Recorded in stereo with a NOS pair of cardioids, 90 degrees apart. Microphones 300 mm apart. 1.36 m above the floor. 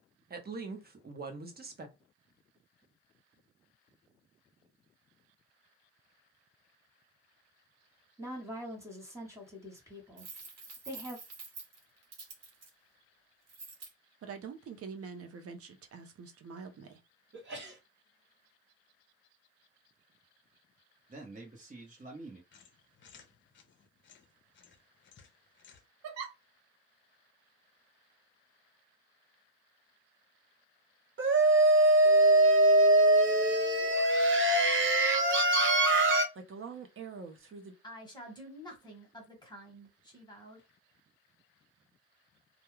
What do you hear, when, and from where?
0.3 s a woman speaking: 35° right, 0.9 m
8.2 s a woman speaking: 10° right, 1.1 m
10.2 s keys jangling: 60° right, 1.2 m
14.2 s a woman speaking: 55° right, 0.7 m
17.3 s a sneeze: 40° right, 1.4 m
21.1 s a man speaking: 25° right, 1.0 m
22.5 s a squeak: 45° left, 0.7 m
26.0 s a giggle: 70° right, 0.7 m
31.2 s a scream: 45° right, 1.0 m
36.4 s a woman speaking: 45° right, 0.8 m
37.8 s a woman speaking: 15° left, 1.3 m